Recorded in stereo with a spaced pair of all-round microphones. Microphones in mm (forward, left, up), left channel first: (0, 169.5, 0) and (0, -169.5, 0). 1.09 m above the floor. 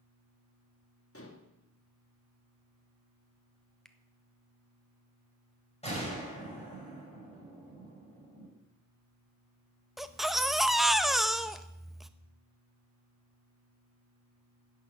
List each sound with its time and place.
1.1 s dishes clattering: 40° left (ahead or behind), 1.3 m
3.9 s a finger snap: centre (ahead or behind), 0.7 m
5.8 s a gunshot: 20° left (ahead or behind), 5.5 m
10.0 s a baby crying: centre (ahead or behind), 0.5 m